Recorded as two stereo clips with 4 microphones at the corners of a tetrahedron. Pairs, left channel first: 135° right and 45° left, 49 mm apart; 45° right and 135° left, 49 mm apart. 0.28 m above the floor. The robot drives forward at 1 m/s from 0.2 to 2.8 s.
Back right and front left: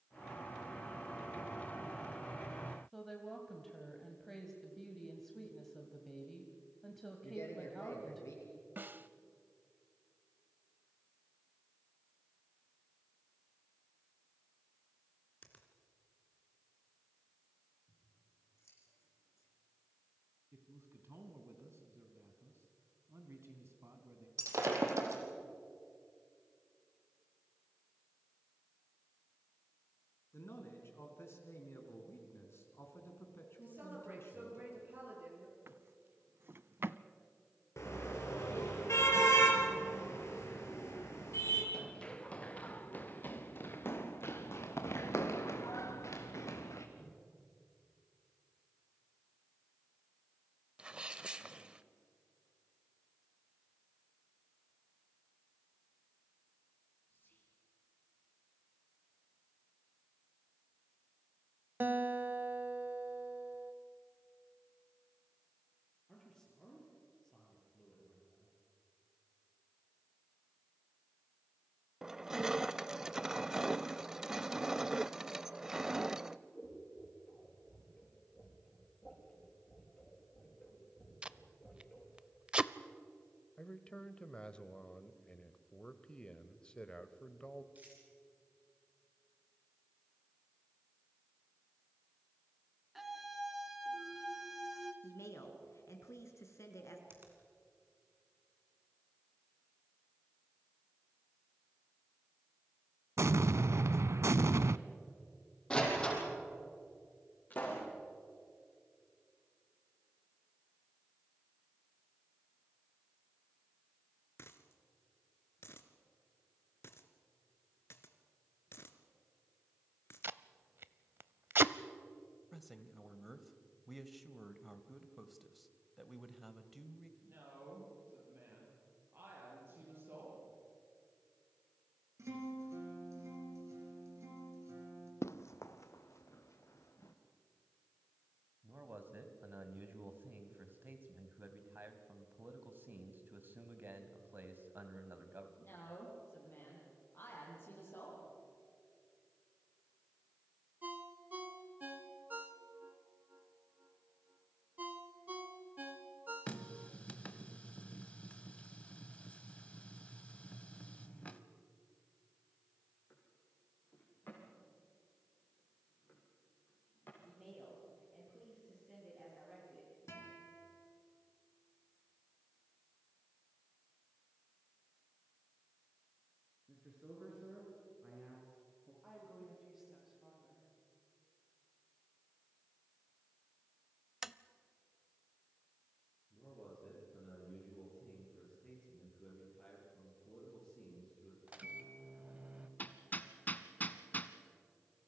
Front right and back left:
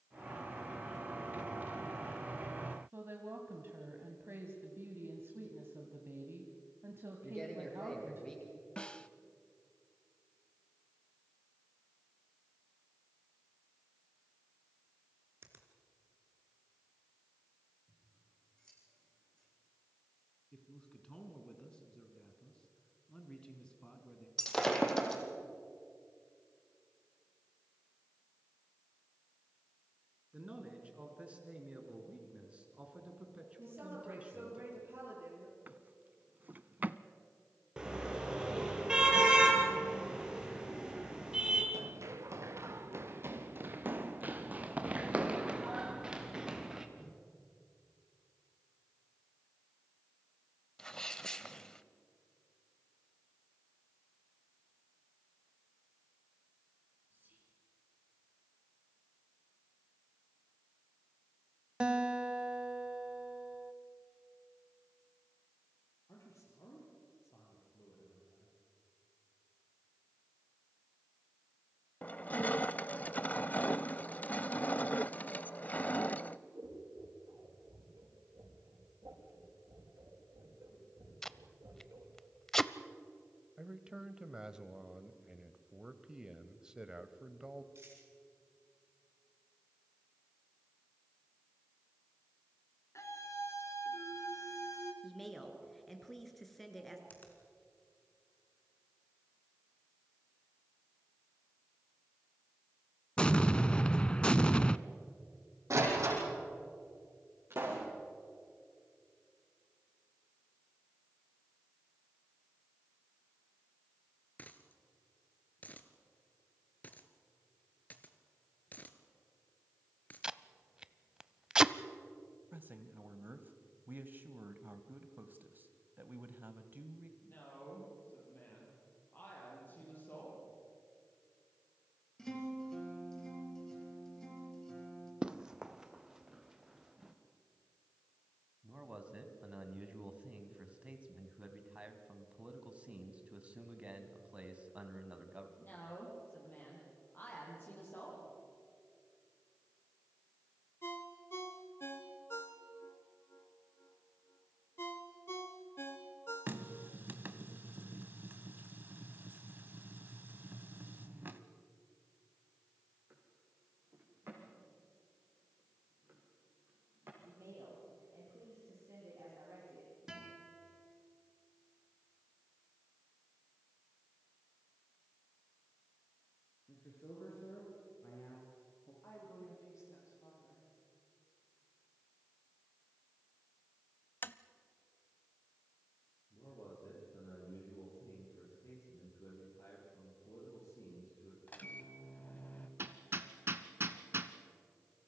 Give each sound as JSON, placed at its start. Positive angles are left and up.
{"t": 2.9, "sound": "a woman speaking", "azimuth_deg": 145, "distance_m": 2.0}
{"t": 7.2, "sound": "a man speaking", "azimuth_deg": -120, "distance_m": 6.5}
{"t": 8.8, "sound": "a snare drum", "azimuth_deg": 20, "distance_m": 0.7}
{"t": 15.4, "sound": "a finger snap", "azimuth_deg": 170, "distance_m": 2.5}
{"t": 17.9, "sound": "scissors", "azimuth_deg": -115, "distance_m": 6.5}
{"t": 20.5, "sound": "a man speaking", "azimuth_deg": 25, "distance_m": 2.5}
{"t": 24.4, "sound": "breaking glass", "azimuth_deg": 35, "distance_m": 3.0}
{"t": 30.3, "sound": "a man speaking", "azimuth_deg": -160, "distance_m": 3.5}
{"t": 33.6, "sound": "a woman speaking", "azimuth_deg": 95, "distance_m": 7.0}
{"t": 35.7, "sound": "a drawer", "azimuth_deg": 80, "distance_m": 0.5}
{"t": 37.8, "sound": "a car horn", "azimuth_deg": -150, "distance_m": 4.0}
{"t": 41.7, "sound": "running footsteps", "azimuth_deg": 155, "distance_m": 1.9}
{"t": 47.0, "sound": "a whoosh", "azimuth_deg": -125, "distance_m": 9.5}
{"t": 50.8, "sound": "a sneeze", "azimuth_deg": 5, "distance_m": 1.0}
{"t": 57.1, "sound": "whispering", "azimuth_deg": 180, "distance_m": 3.0}
{"t": 61.8, "sound": "a guitar", "azimuth_deg": 75, "distance_m": 1.3}
{"t": 66.1, "sound": "a man speaking", "azimuth_deg": -60, "distance_m": 5.5}
{"t": 72.0, "sound": "crushing", "azimuth_deg": -25, "distance_m": 0.5}
{"t": 76.5, "sound": "scissors", "azimuth_deg": 150, "distance_m": 8.0}
{"t": 81.2, "sound": "tape being pulled", "azimuth_deg": 20, "distance_m": 0.6}
{"t": 83.6, "sound": "a man speaking", "azimuth_deg": -170, "distance_m": 1.2}
{"t": 87.8, "sound": "a dropped coin", "azimuth_deg": 105, "distance_m": 6.0}
{"t": 93.0, "sound": "a scream", "azimuth_deg": -40, "distance_m": 3.5}
{"t": 95.0, "sound": "a woman speaking", "azimuth_deg": -130, "distance_m": 3.0}
{"t": 97.1, "sound": "a finger snap", "azimuth_deg": 10, "distance_m": 3.5}
{"t": 103.2, "sound": "an explosion", "azimuth_deg": 25, "distance_m": 0.6}
{"t": 105.7, "sound": "a door slam", "azimuth_deg": 150, "distance_m": 7.0}
{"t": 107.5, "sound": "a pop", "azimuth_deg": 175, "distance_m": 6.0}
{"t": 114.4, "sound": "a dropped coin", "azimuth_deg": -100, "distance_m": 1.5}
{"t": 120.2, "sound": "tape being pulled", "azimuth_deg": 65, "distance_m": 0.6}
{"t": 122.5, "sound": "a man speaking", "azimuth_deg": 135, "distance_m": 1.4}
{"t": 127.2, "sound": "a man speaking", "azimuth_deg": 5, "distance_m": 9.5}
{"t": 132.2, "sound": "a guitar", "azimuth_deg": 35, "distance_m": 4.5}
{"t": 135.2, "sound": "running footsteps", "azimuth_deg": -155, "distance_m": 0.6}
{"t": 138.6, "sound": "a man speaking", "azimuth_deg": 75, "distance_m": 2.5}
{"t": 145.6, "sound": "a man speaking", "azimuth_deg": -95, "distance_m": 9.5}
{"t": 150.8, "sound": "a ringtone", "azimuth_deg": -10, "distance_m": 1.9}
{"t": 156.5, "sound": "a running tap", "azimuth_deg": 170, "distance_m": 1.1}
{"t": 163.1, "sound": "a drawer", "azimuth_deg": 180, "distance_m": 5.0}
{"t": 167.2, "sound": "a woman speaking", "azimuth_deg": 120, "distance_m": 9.0}
{"t": 170.1, "sound": "a guitar", "azimuth_deg": -145, "distance_m": 4.0}
{"t": 176.7, "sound": "a man speaking", "azimuth_deg": -25, "distance_m": 5.0}
{"t": 179.0, "sound": "a woman speaking", "azimuth_deg": -35, "distance_m": 9.5}
{"t": 184.2, "sound": "tapping", "azimuth_deg": -30, "distance_m": 0.6}
{"t": 186.3, "sound": "a man speaking", "azimuth_deg": -60, "distance_m": 7.5}
{"t": 191.5, "sound": "a microwave", "azimuth_deg": -5, "distance_m": 1.7}
{"t": 192.8, "sound": "hammering", "azimuth_deg": 175, "distance_m": 1.2}